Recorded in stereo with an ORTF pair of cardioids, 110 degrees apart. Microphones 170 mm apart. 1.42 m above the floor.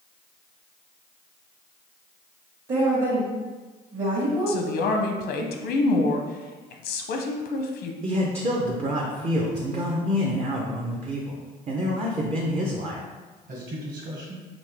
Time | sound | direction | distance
2.7 | a woman speaking | 45° right | 1.5 m
4.5 | a woman speaking | 70° left | 0.7 m
8.0 | a man speaking | 35° right | 0.8 m
13.5 | a man speaking | 50° right | 1.8 m